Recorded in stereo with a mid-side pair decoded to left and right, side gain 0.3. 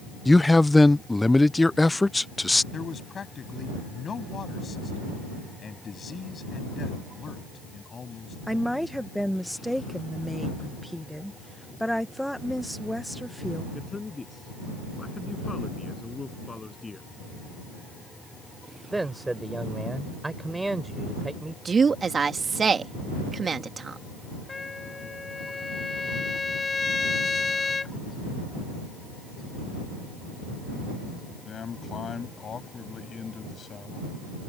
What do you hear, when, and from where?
0.2 s a man speaking: 20° left
2.7 s a man speaking: 60° left
8.5 s a woman speaking: straight ahead
13.7 s a man speaking: 35° left
18.9 s a man speaking: 25° right
21.6 s a woman speaking: 55° right
24.5 s a trumpet: 35° left
31.4 s a man speaking: 65° left